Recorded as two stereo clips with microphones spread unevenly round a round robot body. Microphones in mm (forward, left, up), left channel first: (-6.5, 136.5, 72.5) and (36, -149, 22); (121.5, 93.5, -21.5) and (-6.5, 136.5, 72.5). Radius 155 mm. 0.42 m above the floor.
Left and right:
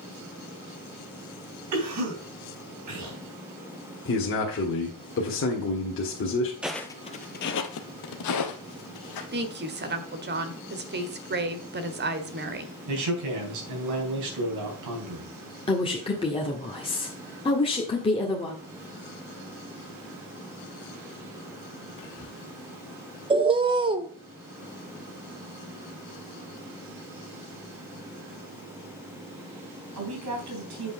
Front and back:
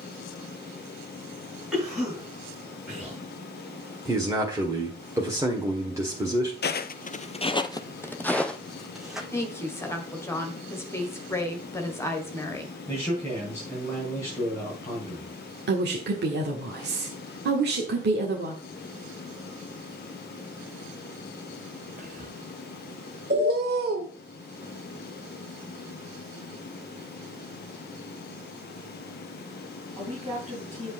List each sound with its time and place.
1.7 s a cough: 95° right, 4 m
4.0 s a man speaking: 60° left, 1.9 m
6.6 s footsteps: 10° left, 0.7 m; by 9.2 s 85° left, 1.7 m
9.3 s a woman speaking: 45° right, 1.5 m
12.9 s a man speaking: 80° right, 3.5 m
15.7 s a woman speaking: 175° left, 1.5 m
22.0 s whispering: 120° left, 2 m
23.3 s a bird: 140° right, 0.9 m
29.9 s a woman speaking: 105° right, 4.5 m